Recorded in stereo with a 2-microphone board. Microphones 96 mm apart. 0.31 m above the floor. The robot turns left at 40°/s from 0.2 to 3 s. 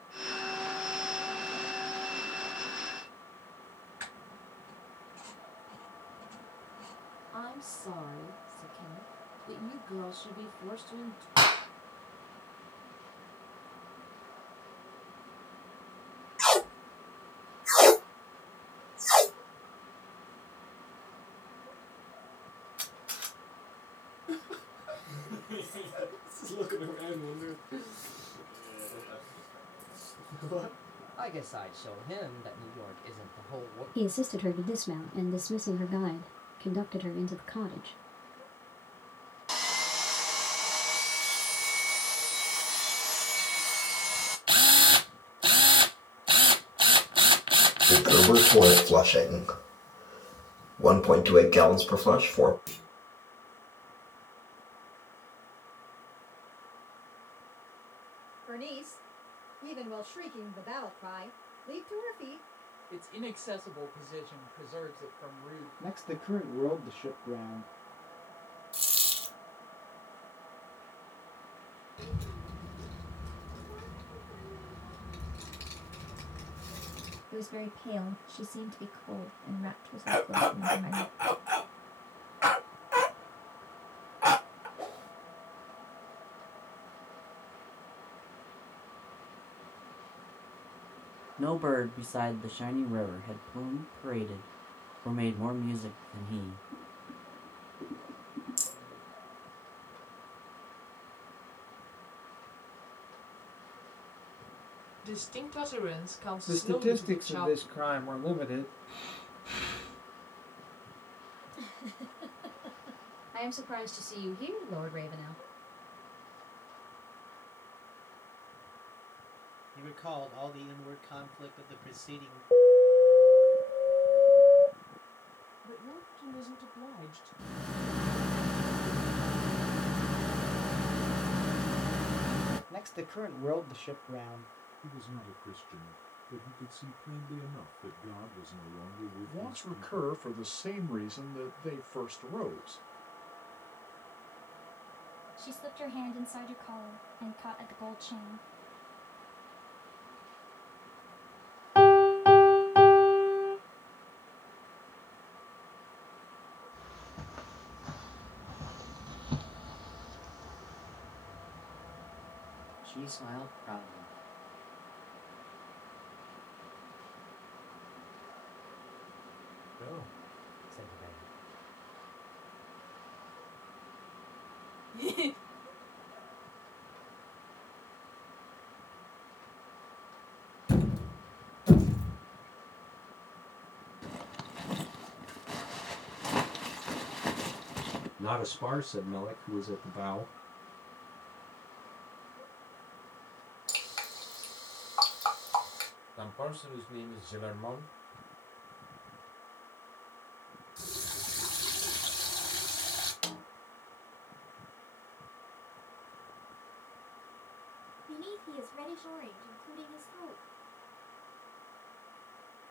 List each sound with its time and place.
4.0 s a squeak: 25° right (ahead or behind), 2.0 m
7.3 s a woman speaking: 40° left (ahead or behind), 2.5 m
11.4 s a clap: 50° right (ahead or behind), 1.1 m
16.4 s tape being pulled: 5° left (ahead or behind), 0.5 m
22.8 s a camera shutter: 15° right (ahead or behind), 1.6 m
24.3 s laughter: 35° left (ahead or behind), 1.7 m
31.2 s a woman speaking: 30° right (ahead or behind), 1.5 m
34.0 s a woman speaking: 20° left (ahead or behind), 2.0 m
39.5 s sawing: 5° right (ahead or behind), 0.9 m
44.5 s a drill: 60° right (ahead or behind), 0.7 m
47.9 s a toilet flushing: 35° left (ahead or behind), 2.5 m
52.7 s a clunk: 5° right (ahead or behind), 0.8 m
58.5 s a woman speaking: 25° right (ahead or behind), 1.3 m
62.9 s a woman speaking: 25° right (ahead or behind), 1.2 m
65.8 s a man speaking: 5° left (ahead or behind), 1.5 m
68.7 s a dropped coin: 75° right (ahead or behind), 0.7 m
72.0 s a child speaking: 25° left (ahead or behind), 1.0 m
77.3 s a woman speaking: 35° right (ahead or behind), 1.7 m
80.1 s a dog barking: 25° right (ahead or behind), 1.4 m
84.8 s a whoosh: 10° right (ahead or behind), 1.6 m
91.4 s a man speaking: 20° right (ahead or behind), 0.9 m
96.7 s boiling: 20° right (ahead or behind), 1.6 m
98.6 s a rattle: 25° left (ahead or behind), 1.0 m
105.0 s a woman speaking: 15° left (ahead or behind), 2.5 m
106.5 s a man speaking: 15° left (ahead or behind), 1.2 m
108.9 s breathing: 10° left (ahead or behind), 2.0 m
111.4 s a giggle: 30° left (ahead or behind), 1.6 m
113.3 s a woman speaking: 15° right (ahead or behind), 1.3 m
119.8 s a man speaking: 5° left (ahead or behind), 1.6 m
122.5 s an alarm: 35° left (ahead or behind), 1.2 m
125.6 s a woman speaking: 55° left (ahead or behind), 1.5 m
127.4 s a rattle: 5° left (ahead or behind), 0.7 m
132.7 s a man speaking: 5° right (ahead or behind), 1.2 m
134.8 s a man speaking: 25° right (ahead or behind), 2.5 m
139.3 s a man speaking: 10° right (ahead or behind), 0.9 m
145.4 s a woman speaking: 20° right (ahead or behind), 2.5 m
151.8 s a piano: 25° right (ahead or behind), 1.0 m
156.7 s footsteps: 5° left (ahead or behind), 1.4 m; by 162.7 s 30° right (ahead or behind), 2 m
162.8 s a man speaking: 15° left (ahead or behind), 1.7 m
169.8 s a man speaking: 35° left (ahead or behind), 1.4 m
174.9 s a giggle: 35° right (ahead or behind), 0.9 m
180.7 s a thud: 45° left (ahead or behind), 0.9 m
184.0 s a zipper: 5° left (ahead or behind), 0.6 m
188.2 s a man speaking: 25° right (ahead or behind), 1.6 m
193.7 s dripping: 40° left (ahead or behind), 1.3 m
196.2 s a man speaking: 30° left (ahead or behind), 1.8 m
200.8 s a running tap: 45° left (ahead or behind), 1.2 m
203.2 s a snare drum: 10° left (ahead or behind), 0.7 m
208.1 s a woman speaking: 20° left (ahead or behind), 2.5 m